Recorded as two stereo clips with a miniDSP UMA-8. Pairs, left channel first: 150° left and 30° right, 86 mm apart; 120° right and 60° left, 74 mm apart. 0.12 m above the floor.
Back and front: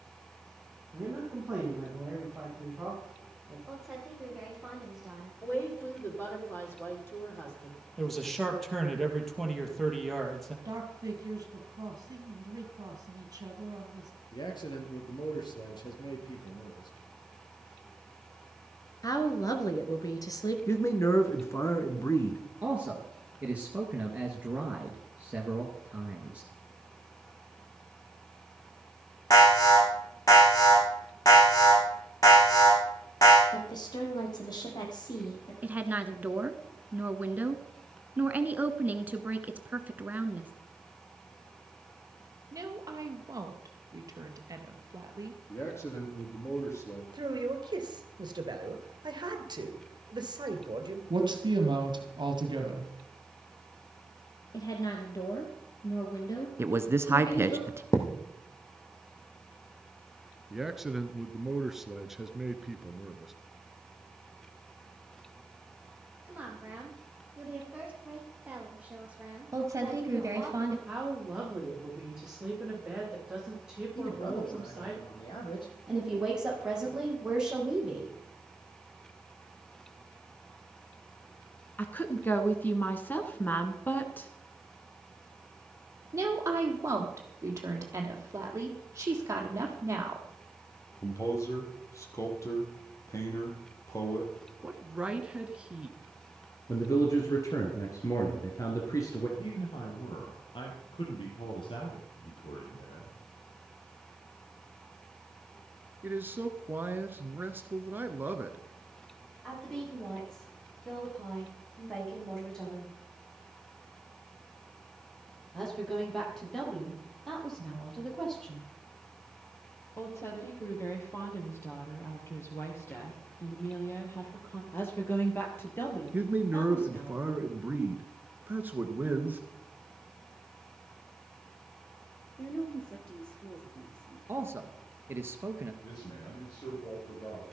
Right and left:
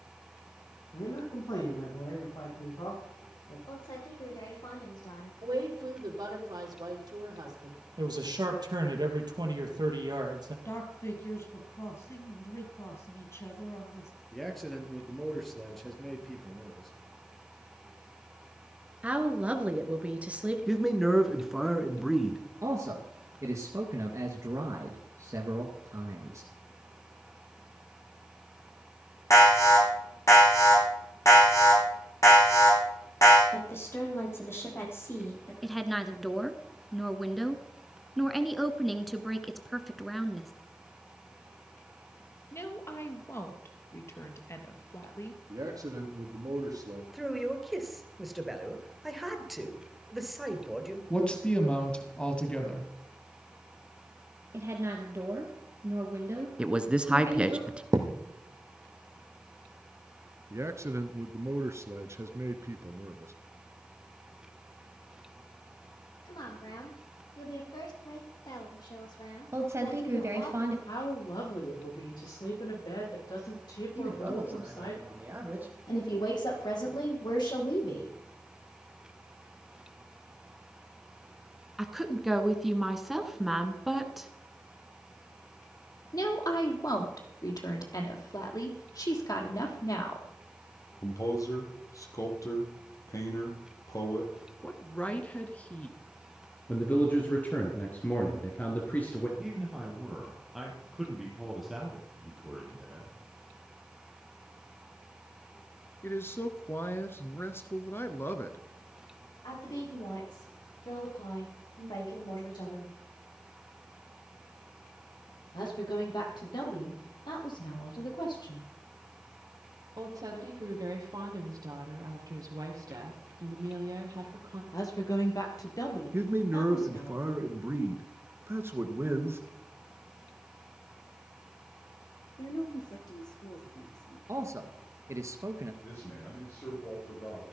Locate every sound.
0.9 s a man speaking: 110° right, 5.5 m
3.7 s a woman speaking: 120° right, 7 m
5.4 s a woman speaking: 85° left, 5 m
8.0 s a man speaking: 60° left, 3 m
10.7 s a man speaking: 75° right, 3.5 m
14.3 s a man speaking: 155° left, 3 m
19.0 s a woman speaking: 125° left, 2.0 m
20.7 s a man speaking: 145° left, 1.7 m
22.6 s a man speaking: 35° left, 2 m
29.3 s an alarm: 165° right, 7.5 m
33.5 s a woman speaking: 175° right, 4.5 m
35.6 s a woman speaking: 30° right, 1.2 m
42.5 s a woman speaking: 75° right, 2 m
45.5 s a man speaking: 90° left, 4.5 m
47.1 s a man speaking: 30° right, 2 m
51.1 s a man speaking: 45° right, 2.5 m
54.5 s a woman speaking: 110° left, 2 m
56.6 s a man speaking: 5° right, 1.2 m
57.9 s a thud: 95° left, 2 m
60.5 s a man speaking: 55° left, 1.4 m
66.2 s a woman speaking: 105° right, 5 m
69.5 s a woman speaking: 20° left, 2.5 m
70.9 s a woman speaking: 115° right, 9.5 m
74.0 s a man speaking: 125° left, 4 m
75.9 s a woman speaking: 115° right, 6 m
81.8 s a woman speaking: 145° left, 1.6 m
86.1 s a woman speaking: 90° right, 3.5 m
91.0 s a man speaking: 160° right, 4 m
94.6 s a woman speaking: 90° right, 1.5 m
96.7 s a man speaking: straight behind, 2.5 m
99.4 s a man speaking: 150° left, 3 m
106.0 s a man speaking: 85° right, 1.3 m
109.4 s a woman speaking: 130° right, 9 m
115.5 s a woman speaking: 125° right, 5 m
120.0 s a woman speaking: 90° left, 4.5 m
124.7 s a woman speaking: 150° right, 3 m
126.1 s a man speaking: 25° left, 1.8 m
132.4 s a woman speaking: 135° right, 3.5 m
134.3 s a man speaking: 25° left, 1.7 m
135.8 s a man speaking: 165° right, 8.5 m